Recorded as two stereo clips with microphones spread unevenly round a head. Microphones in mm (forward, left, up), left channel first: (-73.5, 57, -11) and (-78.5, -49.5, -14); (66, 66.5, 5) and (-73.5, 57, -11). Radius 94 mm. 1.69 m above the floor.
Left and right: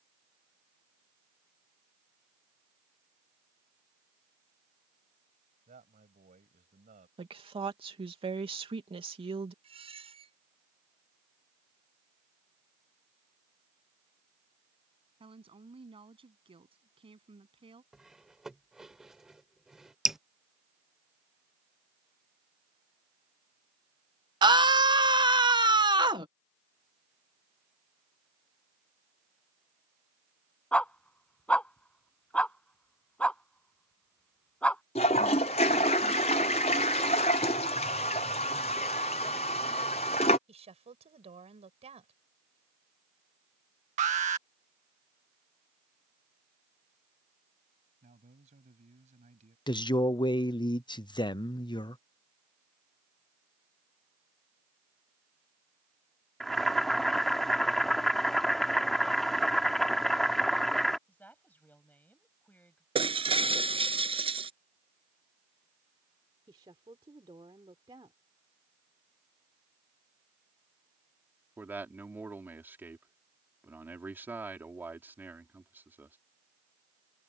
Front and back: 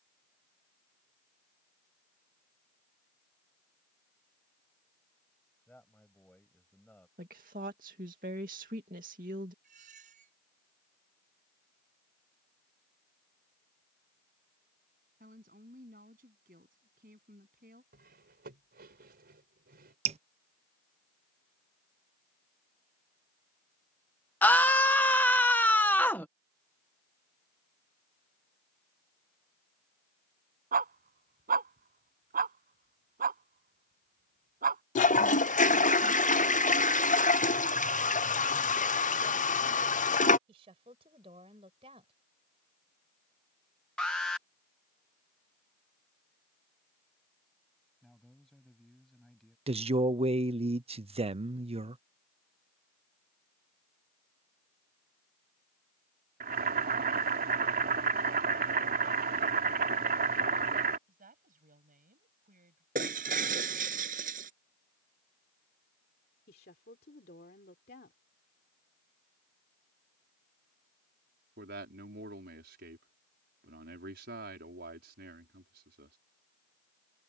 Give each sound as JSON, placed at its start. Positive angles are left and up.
{"t": 5.7, "sound": "a man speaking", "azimuth_deg": -80}
{"t": 7.2, "sound": "a woman speaking", "azimuth_deg": -125}
{"t": 9.6, "sound": "a squeak", "azimuth_deg": -120}
{"t": 15.2, "sound": "a woman speaking", "azimuth_deg": -125}
{"t": 17.9, "sound": "cutlery clinking", "azimuth_deg": 180}
{"t": 20.1, "sound": "dripping", "azimuth_deg": 180}
{"t": 24.4, "sound": "a scream", "azimuth_deg": -65}
{"t": 30.7, "sound": "a dog barking", "azimuth_deg": 165}
{"t": 35.0, "sound": "a toilet flushing", "azimuth_deg": 35}
{"t": 40.5, "sound": "a woman speaking", "azimuth_deg": -110}
{"t": 44.0, "sound": "an alarm", "azimuth_deg": -80}
{"t": 48.0, "sound": "a man speaking", "azimuth_deg": -85}
{"t": 49.7, "sound": "a man speaking", "azimuth_deg": 135}
{"t": 56.4, "sound": "boiling", "azimuth_deg": 175}
{"t": 61.1, "sound": "a woman speaking", "azimuth_deg": 160}
{"t": 63.0, "sound": "breaking glass", "azimuth_deg": -125}
{"t": 66.5, "sound": "a woman speaking", "azimuth_deg": -30}
{"t": 71.6, "sound": "a man speaking", "azimuth_deg": -165}